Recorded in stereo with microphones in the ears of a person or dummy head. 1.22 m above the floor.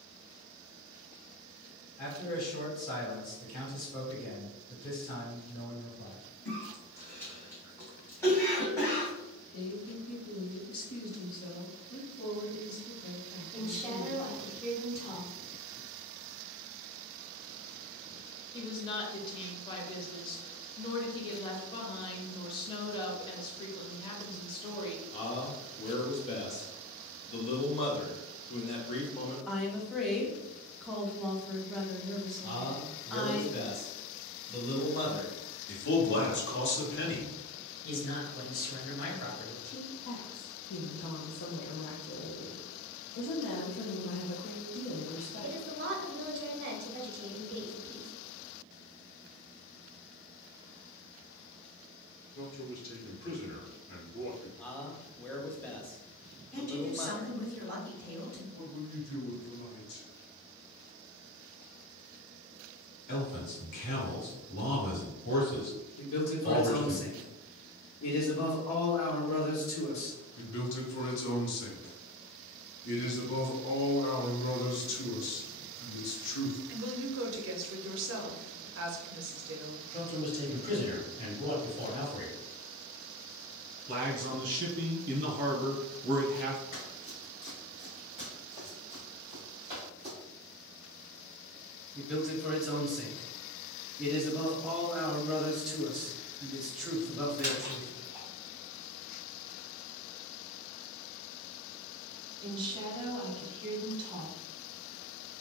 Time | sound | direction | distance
2.0 | a man speaking | 45° left (ahead or behind) | 1.7 m
6.5 | a cough | 10° left (ahead or behind) | 1.4 m
9.5 | a woman speaking | 55° left (ahead or behind) | 1.0 m
13.5 | a woman speaking | 10° left (ahead or behind) | 1.1 m
18.5 | a woman speaking | 25° left (ahead or behind) | 0.6 m
25.1 | a man speaking | 30° left (ahead or behind) | 0.6 m
29.5 | a woman speaking | centre (ahead or behind) | 0.6 m
32.4 | a man speaking | 50° left (ahead or behind) | 1.6 m
35.7 | a man speaking | 55° left (ahead or behind) | 0.9 m
37.8 | a man speaking | 65° left (ahead or behind) | 1.2 m
39.6 | a woman speaking | 55° left (ahead or behind) | 0.6 m
45.4 | a woman speaking | 55° right (ahead or behind) | 0.7 m
52.4 | a man speaking | 50° left (ahead or behind) | 0.9 m
54.6 | a man speaking | 10° left (ahead or behind) | 0.5 m
56.5 | a woman speaking | 15° left (ahead or behind) | 1.1 m
58.5 | a man speaking | 75° left (ahead or behind) | 1.1 m
63.1 | a man speaking | 50° left (ahead or behind) | 1.4 m
66.0 | a man speaking | 85° left | 1.0 m
70.4 | a man speaking | 65° left (ahead or behind) | 0.9 m
76.7 | a woman speaking | 65° right (ahead or behind) | 0.5 m
79.9 | a man speaking | 35° left (ahead or behind) | 1.4 m
83.9 | a man speaking | 45° right (ahead or behind) | 0.9 m
86.7 | running footsteps | 35° left (ahead or behind) | 1.6 m
92.0 | a man speaking | centre (ahead or behind) | 0.6 m
97.4 | a splash | 10° right (ahead or behind) | 1.3 m
102.4 | a woman speaking | 25° right (ahead or behind) | 0.7 m